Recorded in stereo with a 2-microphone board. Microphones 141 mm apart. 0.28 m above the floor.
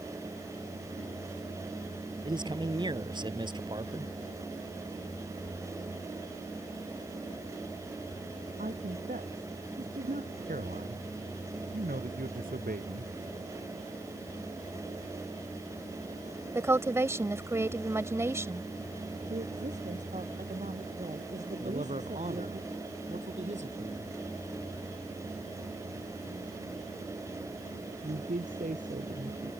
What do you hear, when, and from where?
2.2 s a man speaking: 30° right (ahead or behind)
8.6 s a woman speaking: 75° right (ahead or behind)
10.4 s a man speaking: 85° right
16.6 s a woman speaking: 20° right (ahead or behind)
19.2 s a woman speaking: 60° right (ahead or behind)
21.6 s a man speaking: 55° right (ahead or behind)
28.0 s a woman speaking: 70° right (ahead or behind)